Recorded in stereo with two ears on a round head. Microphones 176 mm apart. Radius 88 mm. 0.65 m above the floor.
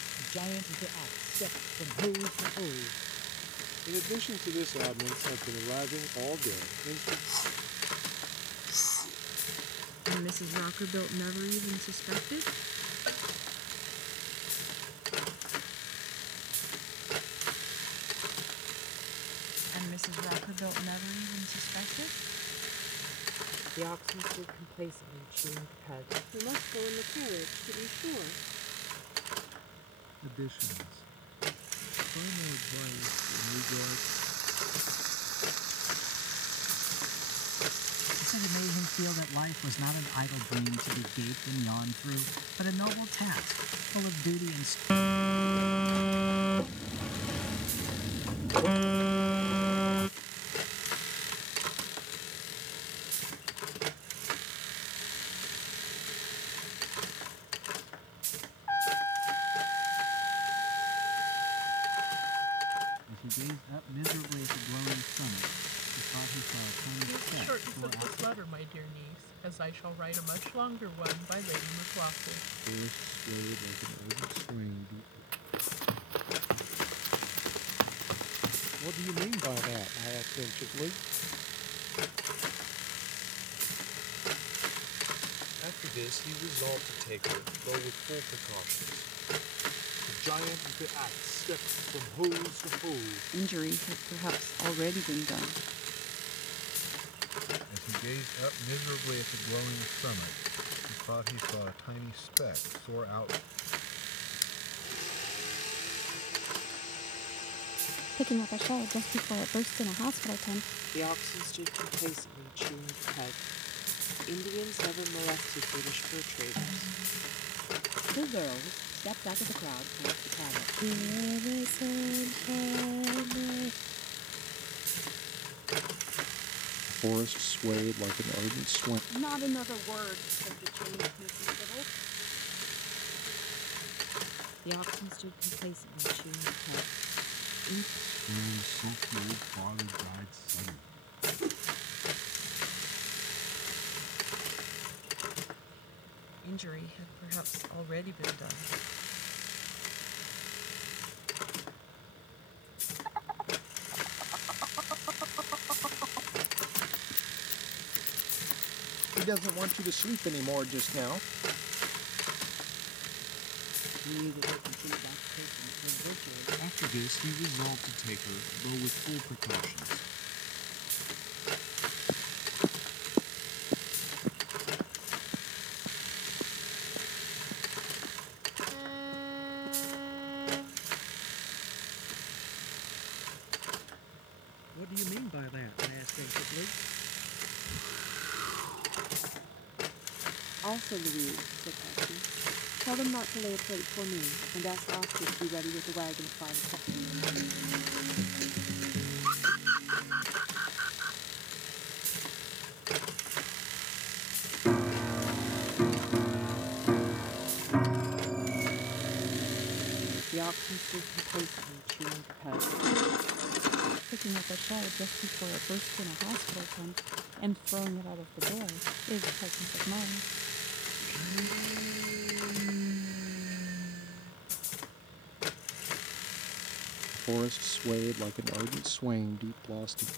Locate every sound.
0.2 s a man speaking: 25° left (ahead or behind)
3.9 s a man speaking: 30° right (ahead or behind)
7.3 s a whoosh: 20° left (ahead or behind)
10.1 s a woman speaking: 55° right (ahead or behind)
13.1 s a cowbell: 80° right
19.7 s a woman speaking: 55° right (ahead or behind)
23.8 s a woman speaking: 10° right (ahead or behind)
26.3 s a woman speaking: 60° right (ahead or behind)
30.2 s a man speaking: 80° right
33.0 s frying: 85° right
38.2 s a man speaking: 75° left (ahead or behind)
44.9 s a phone buzzing: 5° left (ahead or behind)
58.7 s a trumpet: 10° left (ahead or behind)
63.1 s a man speaking: 80° right
67.1 s a woman speaking: 70° right (ahead or behind)
72.5 s a man speaking: 85° right
75.3 s running footsteps: 80° right; by 78.7 s 85° right
78.8 s a man speaking: 10° right (ahead or behind)
85.6 s a man speaking: 50° right (ahead or behind)
90.1 s a man speaking: 30° right (ahead or behind)
93.3 s a woman speaking: 5° left (ahead or behind)
97.7 s a man speaking: 75° left (ahead or behind)
102.4 s scissors: 20° left (ahead or behind)
104.7 s a blender: 35° left (ahead or behind)
108.2 s a woman speaking: 25° left (ahead or behind)
110.9 s a woman speaking: 40° left (ahead or behind)
116.6 s a snare drum: 30° right (ahead or behind)
118.1 s a woman speaking: 35° left (ahead or behind)
120.6 s singing: 30° right (ahead or behind)
126.9 s a man speaking: 25° right (ahead or behind)
129.1 s a woman speaking: 10° left (ahead or behind)
134.7 s a woman speaking: 65° left (ahead or behind)
137.9 s a man speaking: 50° right (ahead or behind)
141.4 s a whoosh: 55° right (ahead or behind)
146.4 s a woman speaking: 60° left (ahead or behind)
153.1 s laughter: 10° right (ahead or behind)
156.4 s scissors: 75° left (ahead or behind)
159.2 s a man speaking: 20° right (ahead or behind)
164.0 s a man speaking: 80° right
166.6 s a man speaking: 40° left (ahead or behind)
172.1 s footsteps: 45° left (ahead or behind); by 179.7 s 75° right (ahead or behind)
178.7 s a violin: 20° right (ahead or behind)
184.8 s a man speaking: 65° left (ahead or behind)
187.7 s a whoosh: 90° right
190.6 s a woman speaking: 15° left (ahead or behind)
196.9 s a guitar: 60° right (ahead or behind)
199.2 s a scream: 10° right (ahead or behind)
204.7 s a piano: centre (ahead or behind)
210.3 s a woman speaking: 15° right (ahead or behind)
212.5 s crushing: 70° left (ahead or behind)
214.1 s a woman speaking: 25° right (ahead or behind)
221.0 s a blender: 90° right
227.1 s a man speaking: 20° right (ahead or behind)